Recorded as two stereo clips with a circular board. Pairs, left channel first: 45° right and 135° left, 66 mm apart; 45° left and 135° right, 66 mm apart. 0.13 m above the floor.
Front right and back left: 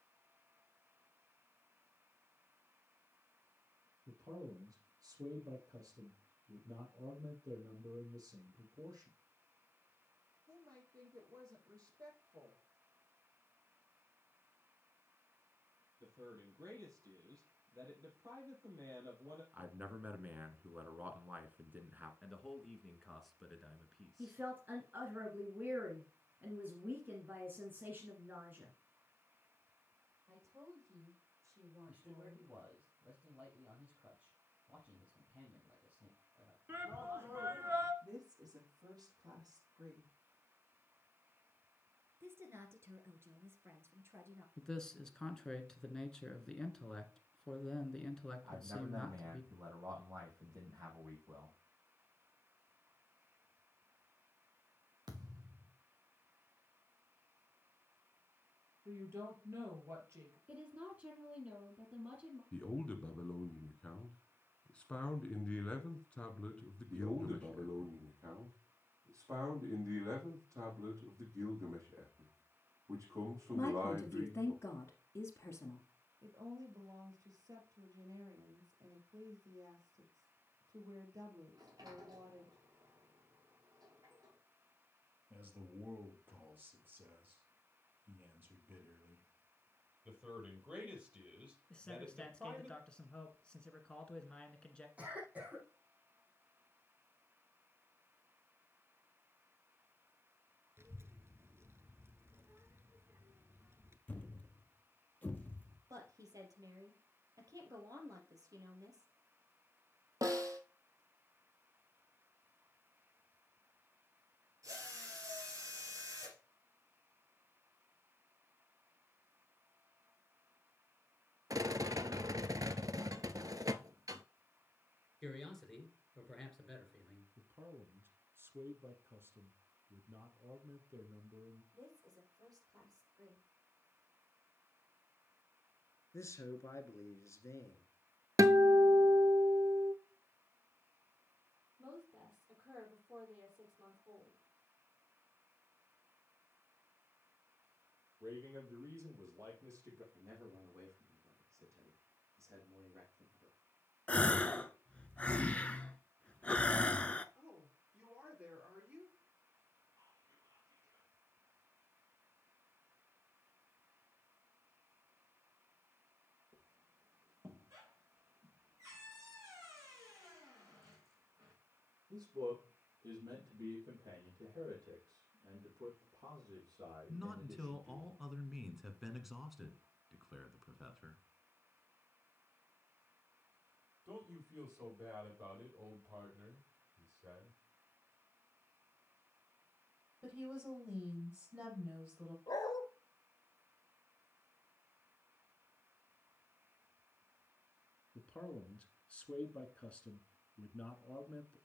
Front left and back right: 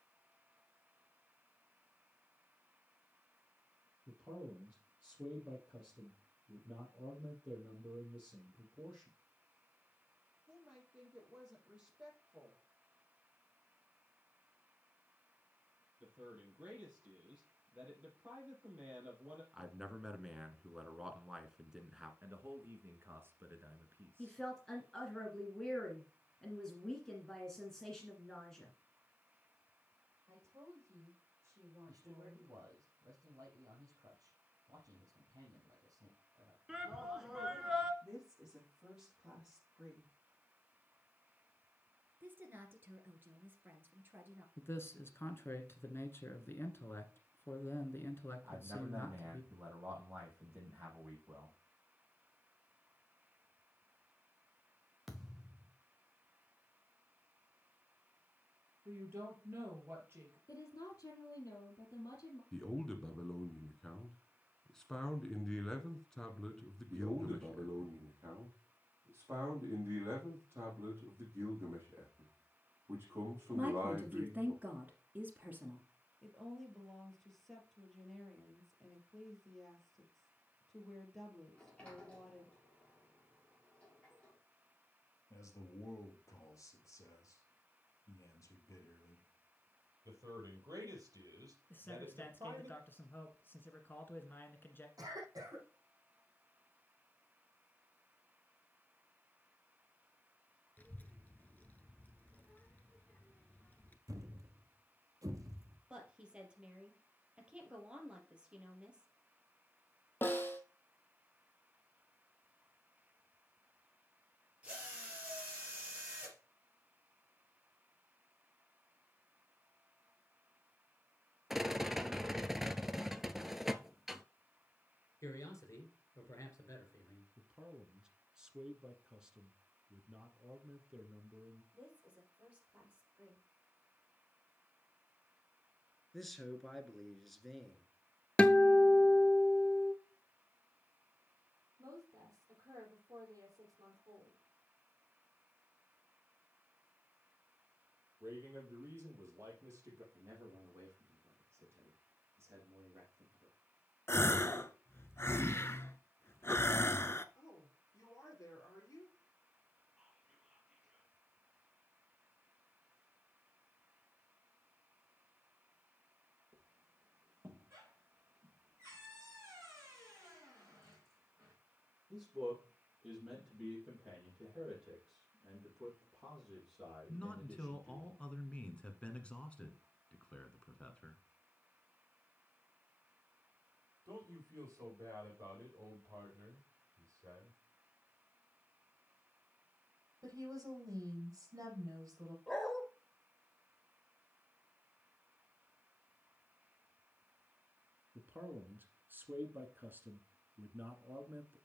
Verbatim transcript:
The Parliament, swayed by custom, would not augment their number in the same proportion. They might think it wasn't respectful. The third and greatest is that it depriveth the man of one of... I've never met a man who led a rotten life and didn't have... And the whole evening cost but a dime apiece. He felt unutterably weary and was weakened by a sensation of nausea. I told you, she wants to... He stood where he was, resting lightly on his crutch, watching his companion like a snake. Uh, this is a first-class spree. This did not deter Ojo and his friends from trudging up. This is contrary to the nature of the intellect, for then the intellect would seem not to be... I've never known a man who led a rotten life and didn't have a weak will. So you don't know what, Jacob? It is not generally known that the Mutton... The older Babylonian account is found in the eleventh tablet of the, the Gilgamesh older Babylonian account is found in the eleventh tablet of the Gilgamesh epic, which comes from My the library... My point of view, thank God, is personal. It only belongs to septuagenarians and ecclesiastics to wear doublets or wadded. As the world calls success, he answered bitterly. The third and greatest is... The circumstance gave the doctor some hope, since it recalled to his mind the conjecture. But, he said to Mary, I can't go on like this, you know, miss. Curiosity, or perhaps a better feeling. The Parliament, swayed by custom, would not augment their number in... This is a first-class spree. This hope, I believe, is vain. Most deaths occur before they are six months old. Raving of the reason was likeness to God. I never run away from him, said Teddy, his head more erect than ever. Oh, you are there, are you? This book is meant to be a companion to heretics and to put the positive side. Not until all other means have been exhausted, declared the professor. Don't you feel so bad about it, old partner, he said. But he was a lean, snub-nosed little... The Parliament, swayed by custom, would not augment... The...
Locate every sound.
4.1 s a man speaking: 155° left, 4 m
10.5 s a woman speaking: 155° left, 4.5 m
16.0 s a man speaking: 160° left, 5 m
19.5 s a man speaking: 155° left, 1.1 m
22.2 s a man speaking: 135° right, 1.5 m
24.2 s a woman speaking: 120° left, 1.6 m
30.3 s a woman speaking: straight behind, 5 m
31.9 s a man speaking: 160° right, 4 m
36.7 s a shout: 150° left, 2.0 m
38.0 s a woman speaking: 150° left, 5 m
42.2 s a woman speaking: 175° left, 2 m
44.6 s a man speaking: 30° left, 1.4 m
48.4 s a man speaking: 165° left, 6 m
55.1 s a thud: 140° left, 2.0 m
58.9 s a woman speaking: 175° left, 3.5 m
60.5 s a woman speaking: 70° left, 4 m
62.5 s a man speaking: 15° right, 1.0 m
66.9 s a man speaking: 175° left, 5 m
73.5 s a woman speaking: 75° right, 1.4 m
76.2 s a woman speaking: 130° left, 2.5 m
81.5 s a sliding door: 120° left, 3.5 m
85.3 s a man speaking: 80° left, 2.5 m
90.0 s a man speaking: 160° right, 4 m
91.7 s a man speaking: 20° left, 1.7 m
95.0 s a cough: 155° right, 4.5 m
100.8 s a child speaking: 100° left, 1.0 m
104.1 s a thud: 110° right, 1.1 m
105.9 s a woman speaking: 155° left, 2.5 m
110.2 s a snare drum: 105° left, 1.3 m
114.6 s a drill: 160° left, 3.5 m
121.5 s a rattle: 140° left, 0.5 m
125.2 s a man speaking: 40° left, 2.5 m
127.4 s a man speaking: 155° left, 1.4 m
131.7 s a woman speaking: 160° left, 6 m
136.1 s a man speaking: 40° right, 1.5 m
138.4 s a guitar: 120° left, 0.6 m
141.8 s a woman speaking: 165° right, 4.5 m
148.2 s a man speaking: straight behind, 4 m
150.1 s a man speaking: straight behind, 4.5 m
154.1 s a gasp: 20° left, 0.6 m
157.3 s a woman speaking: 75° left, 3 m
160.0 s whispering: 150° left, 3.5 m
166.5 s a squeak: 175° left, 4.5 m
172.1 s a man speaking: 150° left, 4.5 m
177.1 s a man speaking: 60° left, 1.1 m
184.1 s a man speaking: 175° right, 5 m
190.2 s a woman speaking: 160° right, 4.5 m
192.5 s a dog barking: 40° right, 1.8 m
198.2 s a man speaking: 105° right, 1.5 m